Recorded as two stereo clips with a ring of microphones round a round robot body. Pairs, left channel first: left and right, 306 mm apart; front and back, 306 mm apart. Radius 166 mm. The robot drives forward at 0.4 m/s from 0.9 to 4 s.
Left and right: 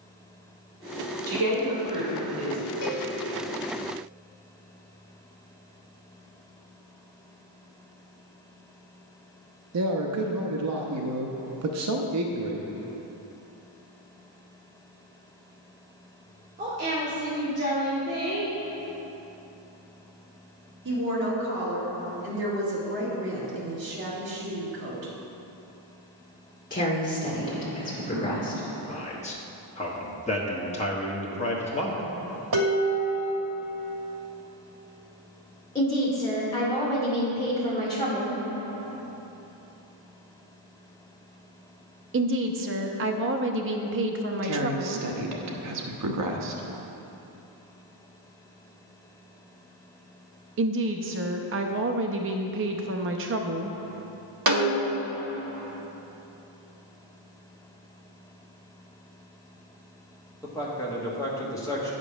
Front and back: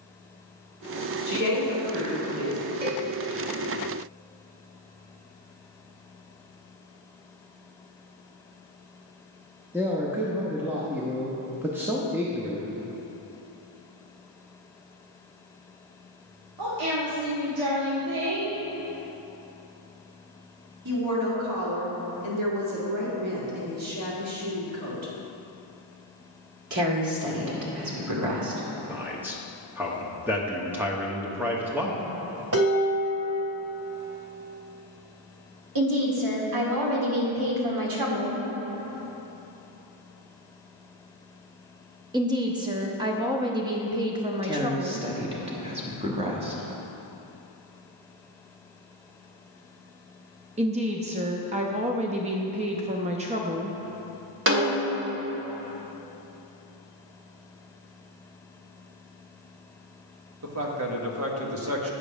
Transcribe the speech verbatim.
They are a good-hearted lot, you know, but so ignorant. Oh, Allison, you darling thing. He wore no collar, and there was a bright rent in his shabby shooting coat. Carrie studied it as we progressed. Besides, how'd that be retiring into private life? Indeed, sir. I've already been paid for my trouble. Indeed, sir. I've already been paid for my Carrie trouble. Studied it as we progressed. Indeed, sir. I've already been paid for my trouble. The fact that it affected the section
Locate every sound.
1.3 s a woman speaking: 120° right, 2.5 m; by 2.6 s 130° right, 3 m
2.8 s a cowbell: 120° left, 2.5 m; by 3.1 s 125° left, 2.5 m
9.7 s a man speaking: 100° right, 0.7 m
16.6 s a woman speaking: 160° right, 1.5 m
20.9 s a woman speaking: 145° right, 2 m
26.7 s a woman speaking: 155° left, 2.5 m
28.9 s a man speaking: 105° left, 1.1 m
32.5 s dishes clattering: 130° right, 2 m
35.8 s a woman speaking: 170° left, 2 m
42.1 s a woman speaking: 110° right, 0.7 m
44.4 s a woman speaking: 110° right, 1.0 m
50.6 s a woman speaking: 120° right, 0.5 m
54.5 s a snare drum: 125° right, 1.2 m
60.4 s a man speaking: 165° left, 1.3 m